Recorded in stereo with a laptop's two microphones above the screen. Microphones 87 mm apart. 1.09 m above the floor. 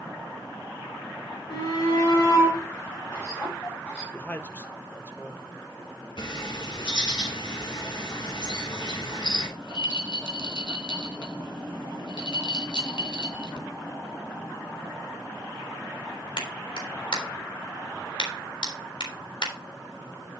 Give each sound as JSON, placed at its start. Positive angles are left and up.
{"t": 1.5, "sound": "a shout", "side_deg": 65, "distance_m": 3.5}
{"t": 4.1, "sound": "a man speaking", "side_deg": 20, "distance_m": 0.9}
{"t": 6.2, "sound": "a bird", "side_deg": 70, "distance_m": 4.0}
{"t": 9.6, "sound": "a rattle", "side_deg": 70, "distance_m": 3.0}
{"t": 16.4, "sound": "a clap", "side_deg": 75, "distance_m": 3.5}